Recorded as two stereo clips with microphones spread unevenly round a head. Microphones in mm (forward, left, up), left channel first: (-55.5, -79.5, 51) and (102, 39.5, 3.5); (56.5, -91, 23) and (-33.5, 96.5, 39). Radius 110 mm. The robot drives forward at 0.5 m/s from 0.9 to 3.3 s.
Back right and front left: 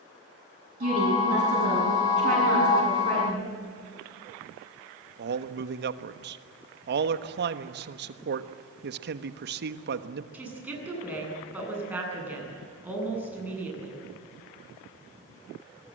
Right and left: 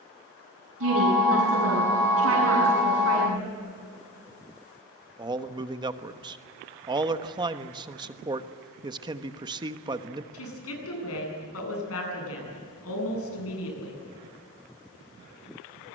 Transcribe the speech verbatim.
Beauty has to go. Try not to feel frightened. All are moving upwards. All are climbing some support, as can be perceived by the nip. She skipped away, but was back again, almost immediately.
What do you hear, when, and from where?
0.8 s a woman speaking: 95° left, 8 m; by 3.5 s 100° left, 8 m
5.2 s a man speaking: 45° left, 1.2 m
10.3 s a woman speaking: 45° right, 8 m